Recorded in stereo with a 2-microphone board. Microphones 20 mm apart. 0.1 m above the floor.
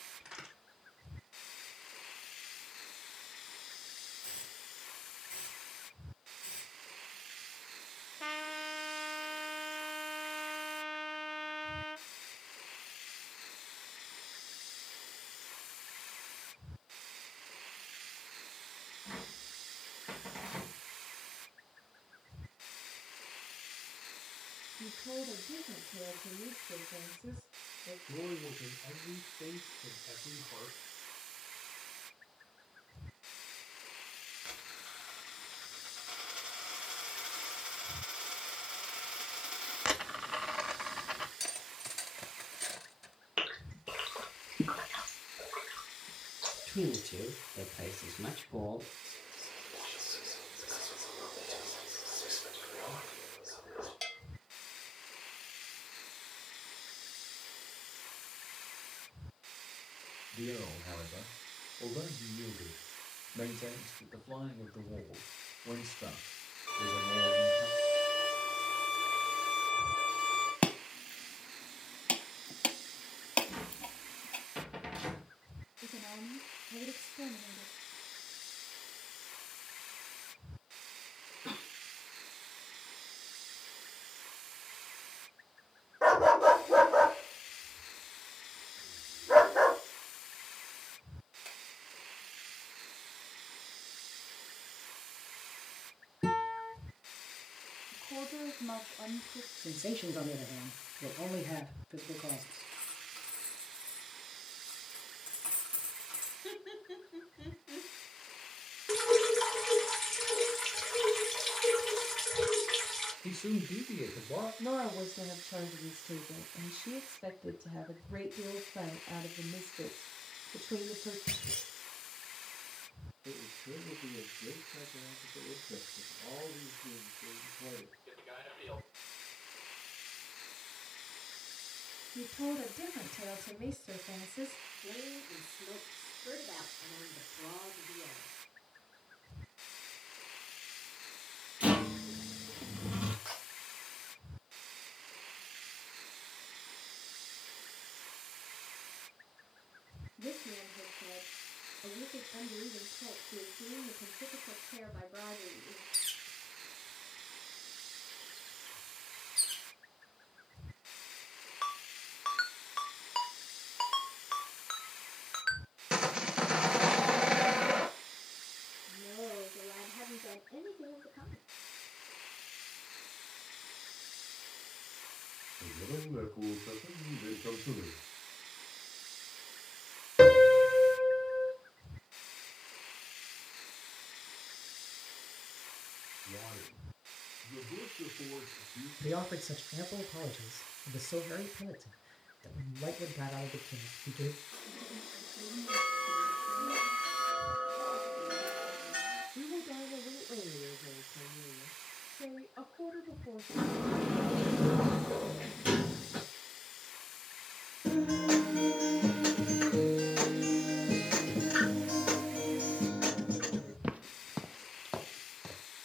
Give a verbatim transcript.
He told a different tale to newspaper insist that joy was in every face and every heart. Between the two, they placed as much gold The Earl, however, although he yielded, maintained that the flying of the wall, when struck, was a more impact. With an army, I would exterminate it. Quarter as much uncooked. Sensations, on the other hand, will only have physical causes. He soon deviated. What? Nora was to have charge of this table, and she expected to have a great deal of fun out of the misfits between the turkeys. It would surely be a great psychological interest if all these things were recorded. Get the guy in the field. He told a different tale to me, Sir Francis. Flame and smoke spurted out along the broad of the air. This man had said, a wicked, unbelieving cult who is doing the pontifical chair by bribery is... No, the lad hadn't done anything of the kind. They offered such ample apologies and was so very penitent that when Lightwood got out of the camp, he gave... We will dive a little earlier, though, Cornelia. Say, a quarter before...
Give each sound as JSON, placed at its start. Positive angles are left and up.
{"t": 0.2, "sound": "a crack", "side_deg": -45, "distance_m": 4.5}
{"t": 4.2, "sound": "a hiss", "side_deg": -70, "distance_m": 6.0}
{"t": 8.2, "sound": "a trumpet", "side_deg": 10, "distance_m": 0.7}
{"t": 19.0, "sound": "a cupboard door", "side_deg": -50, "distance_m": 3.5}
{"t": 24.8, "sound": "a woman speaking", "side_deg": -55, "distance_m": 2.5}
{"t": 28.0, "sound": "a man speaking", "side_deg": -45, "distance_m": 2.5}
{"t": 34.5, "sound": "a dropped coin", "side_deg": -50, "distance_m": 2.0}
{"t": 39.9, "sound": "a dropped coin", "side_deg": -30, "distance_m": 0.5}
{"t": 41.4, "sound": "cutlery clinking", "side_deg": 0, "distance_m": 1.0}
{"t": 43.4, "sound": "a gasp", "side_deg": -55, "distance_m": 2.5}
{"t": 46.7, "sound": "a man speaking", "side_deg": -15, "distance_m": 2.5}
{"t": 49.0, "sound": "whispering", "side_deg": -45, "distance_m": 6.0}
{"t": 54.0, "sound": "a bell", "side_deg": 5, "distance_m": 1.3}
{"t": 60.3, "sound": "a man speaking", "side_deg": -35, "distance_m": 4.0}
{"t": 66.7, "sound": "a violin", "side_deg": -70, "distance_m": 6.0}
{"t": 70.6, "sound": "chopping", "side_deg": 70, "distance_m": 0.6}
{"t": 73.5, "sound": "a cupboard door", "side_deg": -45, "distance_m": 4.0}
{"t": 75.8, "sound": "a woman speaking", "side_deg": -50, "distance_m": 1.9}
{"t": 81.4, "sound": "a cough", "side_deg": -55, "distance_m": 3.0}
{"t": 86.0, "sound": "a dog barking", "side_deg": -30, "distance_m": 2.5}
{"t": 91.5, "sound": "a finger snap", "side_deg": -45, "distance_m": 3.0}
{"t": 96.2, "sound": "a guitar", "side_deg": -10, "distance_m": 3.0}
{"t": 97.9, "sound": "a woman speaking", "side_deg": -60, "distance_m": 5.5}
{"t": 99.6, "sound": "a man speaking", "side_deg": -40, "distance_m": 1.5}
{"t": 102.2, "sound": "a dropped coin", "side_deg": -85, "distance_m": 4.5}
{"t": 106.4, "sound": "laughter", "side_deg": 10, "distance_m": 1.3}
{"t": 108.9, "sound": "dripping", "side_deg": 5, "distance_m": 1.0}
{"t": 113.2, "sound": "a man speaking", "side_deg": 5, "distance_m": 2.0}
{"t": 114.6, "sound": "a woman speaking", "side_deg": -65, "distance_m": 3.5}
{"t": 121.3, "sound": "a clunk", "side_deg": 40, "distance_m": 0.6}
{"t": 123.2, "sound": "a man speaking", "side_deg": -65, "distance_m": 3.0}
{"t": 128.1, "sound": "a man speaking", "side_deg": -35, "distance_m": 3.5}
{"t": 132.2, "sound": "a woman speaking", "side_deg": 20, "distance_m": 1.5}
{"t": 134.8, "sound": "a woman speaking", "side_deg": -20, "distance_m": 2.5}
{"t": 141.6, "sound": "a rattle", "side_deg": -65, "distance_m": 1.1}
{"t": 143.2, "sound": "a camera shutter", "side_deg": -70, "distance_m": 3.5}
{"t": 150.2, "sound": "a woman speaking", "side_deg": -15, "distance_m": 1.6}
{"t": 155.9, "sound": "a bird", "side_deg": -15, "distance_m": 1.3}
{"t": 161.6, "sound": "a ringtone", "side_deg": 30, "distance_m": 1.0}
{"t": 165.9, "sound": "sawing", "side_deg": -40, "distance_m": 0.7}
{"t": 168.9, "sound": "a woman speaking", "side_deg": -70, "distance_m": 4.5}
{"t": 175.6, "sound": "a man speaking", "side_deg": -65, "distance_m": 3.0}
{"t": 180.2, "sound": "a piano", "side_deg": 30, "distance_m": 0.6}
{"t": 186.2, "sound": "a man speaking", "side_deg": -65, "distance_m": 4.0}
{"t": 189.0, "sound": "a man speaking", "side_deg": 5, "distance_m": 1.2}
{"t": 194.5, "sound": "a chime", "side_deg": -70, "distance_m": 5.5}
{"t": 199.3, "sound": "a woman speaking", "side_deg": -70, "distance_m": 4.0}
{"t": 203.5, "sound": "a sliding door", "side_deg": -75, "distance_m": 3.0}
{"t": 207.8, "sound": "a guitar", "side_deg": -75, "distance_m": 6.0}
{"t": 213.8, "sound": "footsteps", "side_deg": -80, "distance_m": 0.7}